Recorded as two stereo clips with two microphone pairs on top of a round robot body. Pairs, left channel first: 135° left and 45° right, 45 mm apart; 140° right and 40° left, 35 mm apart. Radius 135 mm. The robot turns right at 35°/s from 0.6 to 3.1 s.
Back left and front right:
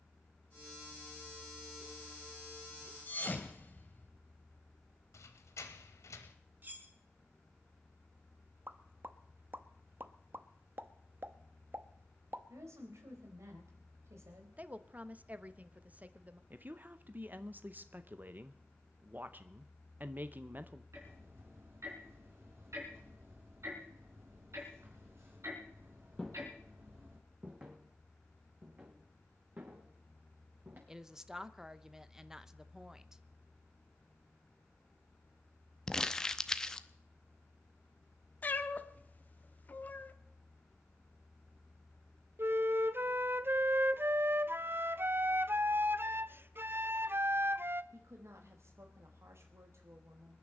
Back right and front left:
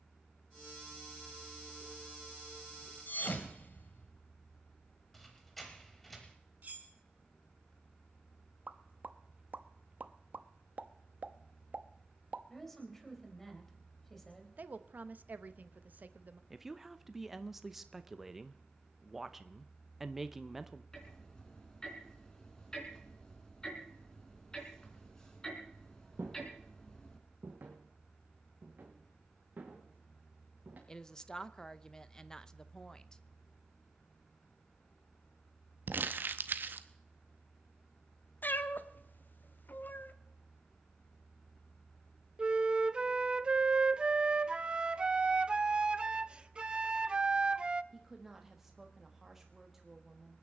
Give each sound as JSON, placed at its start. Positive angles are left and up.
{"t": 3.1, "sound": "a thud", "azimuth_deg": -175, "distance_m": 2.0}
{"t": 5.1, "sound": "a squeak", "azimuth_deg": 125, "distance_m": 0.8}
{"t": 6.6, "sound": "cutlery clinking", "azimuth_deg": 5, "distance_m": 2.0}
{"t": 8.7, "sound": "a pop", "azimuth_deg": 0, "distance_m": 0.9}
{"t": 12.5, "sound": "a woman speaking", "azimuth_deg": -60, "distance_m": 3.5}
{"t": 14.6, "sound": "a woman speaking", "azimuth_deg": 10, "distance_m": 1.1}
{"t": 16.5, "sound": "a woman speaking", "azimuth_deg": -55, "distance_m": 0.9}
{"t": 20.9, "sound": "ticking", "azimuth_deg": -65, "distance_m": 3.5}
{"t": 26.2, "sound": "footsteps", "azimuth_deg": 45, "distance_m": 1.0}
{"t": 30.9, "sound": "a woman speaking", "azimuth_deg": -130, "distance_m": 1.0}
{"t": 35.9, "sound": "crumpling", "azimuth_deg": 65, "distance_m": 0.9}
{"t": 38.4, "sound": "a cat meowing", "azimuth_deg": -170, "distance_m": 0.7}
{"t": 42.4, "sound": "a flute", "azimuth_deg": -20, "distance_m": 0.8}
{"t": 47.9, "sound": "a woman speaking", "azimuth_deg": -45, "distance_m": 1.6}